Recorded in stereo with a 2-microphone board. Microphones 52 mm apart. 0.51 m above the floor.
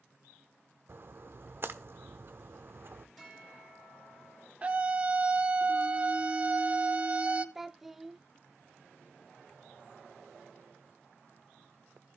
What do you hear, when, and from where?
0.9 s a splash: 50° right (ahead or behind), 1.0 m
3.2 s a bell: centre (ahead or behind), 7 m
4.6 s a scream: 25° right (ahead or behind), 1.2 m
7.5 s a child speaking: 5° right (ahead or behind), 0.5 m